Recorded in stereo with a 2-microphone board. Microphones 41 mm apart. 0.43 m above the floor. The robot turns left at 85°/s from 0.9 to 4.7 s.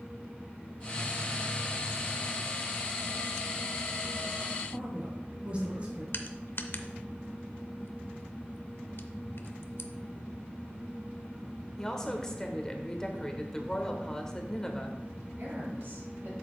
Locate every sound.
4.7 s a woman speaking: 25° right (ahead or behind), 3 m
6.1 s crushing: 60° left (ahead or behind), 0.6 m
11.8 s a woman speaking: 15° left (ahead or behind), 1.0 m
15.4 s a woman speaking: 50° right (ahead or behind), 3.5 m